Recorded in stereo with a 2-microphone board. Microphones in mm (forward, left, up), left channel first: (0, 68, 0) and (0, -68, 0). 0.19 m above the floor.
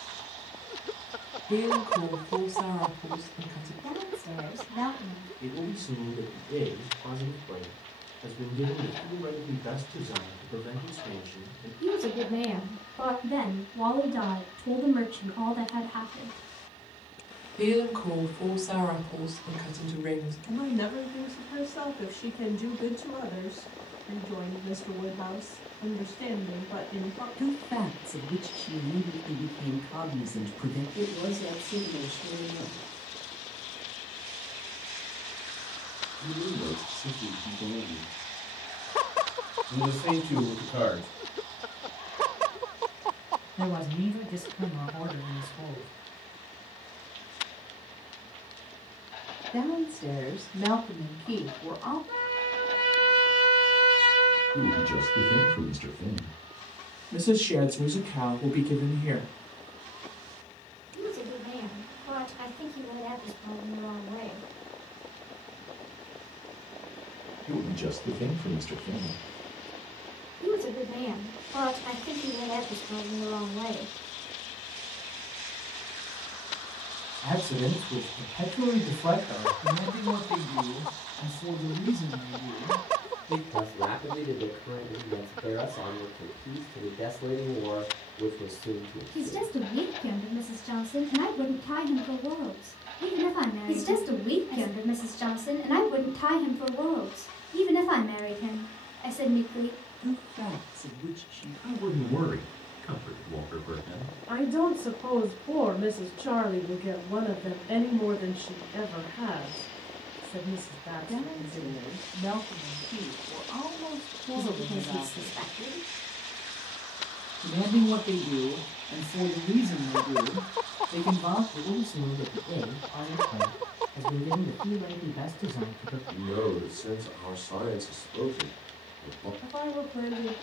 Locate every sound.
1.5 s a woman speaking: 25° right (ahead or behind), 1.7 m
3.8 s a woman speaking: 25° right (ahead or behind), 1.2 m
5.4 s a man speaking: 35° right (ahead or behind), 1.4 m
11.8 s a woman speaking: 10° right (ahead or behind), 1.4 m
13.2 s a woman speaking: 40° right (ahead or behind), 1.9 m
17.6 s a woman speaking: centre (ahead or behind), 1.3 m
20.4 s a woman speaking: 20° left (ahead or behind), 1.1 m
27.4 s a woman speaking: 5° left (ahead or behind), 1.2 m
30.9 s a woman speaking: 60° right (ahead or behind), 1.9 m
36.2 s a man speaking: 25° right (ahead or behind), 1.3 m
39.7 s a man speaking: 55° right (ahead or behind), 2.0 m
43.6 s a man speaking: 5° left (ahead or behind), 1.0 m
49.5 s a woman speaking: 10° right (ahead or behind), 1.3 m
52.1 s a trumpet: 40° right (ahead or behind), 0.6 m
54.5 s a man speaking: 50° right (ahead or behind), 2.5 m
57.1 s a woman speaking: 15° right (ahead or behind), 1.5 m
60.9 s a woman speaking: 50° right (ahead or behind), 2 m
67.5 s a man speaking: 5° right (ahead or behind), 1.5 m
70.4 s a woman speaking: 10° right (ahead or behind), 1.7 m
77.2 s a man speaking: 20° right (ahead or behind), 1.3 m
79.6 s a man speaking: 25° right (ahead or behind), 1.2 m
83.5 s a man speaking: 30° left (ahead or behind), 1.1 m
89.1 s a woman speaking: 25° left (ahead or behind), 1.7 m
93.7 s a woman speaking: 20° left (ahead or behind), 1.1 m
100.0 s a woman speaking: 50° right (ahead or behind), 1.5 m
101.6 s a man speaking: 5° right (ahead or behind), 1.6 m
104.3 s a woman speaking: 15° right (ahead or behind), 1.0 m
111.1 s a woman speaking: 10° right (ahead or behind), 1.8 m
114.3 s a woman speaking: 5° right (ahead or behind), 1.0 m
117.4 s a man speaking: 50° right (ahead or behind), 1.9 m
121.5 s a man speaking: 30° left (ahead or behind), 1.2 m
126.1 s a man speaking: 40° right (ahead or behind), 1.3 m
129.4 s a woman speaking: 20° left (ahead or behind), 1.2 m